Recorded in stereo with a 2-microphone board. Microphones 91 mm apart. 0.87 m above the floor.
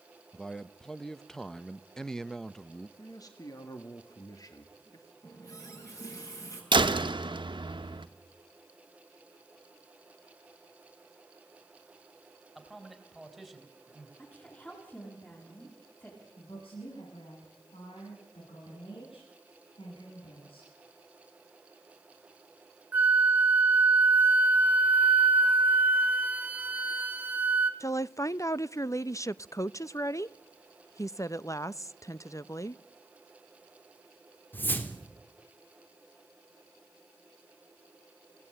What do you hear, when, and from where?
0.3 s a man speaking: 5° left (ahead or behind), 0.7 m
3.0 s a man speaking: 45° left (ahead or behind), 2.0 m
5.2 s a running tap: 40° left (ahead or behind), 8.5 m
6.7 s a door slam: 60° right (ahead or behind), 1.4 m
12.6 s a man speaking: centre (ahead or behind), 4.5 m
14.2 s a woman speaking: 20° left (ahead or behind), 7 m
16.4 s a woman speaking: 85° left, 9 m
22.9 s a flute: 20° right (ahead or behind), 1.5 m
27.8 s a woman speaking: 35° left (ahead or behind), 0.6 m
34.5 s a whoosh: 20° left (ahead or behind), 3 m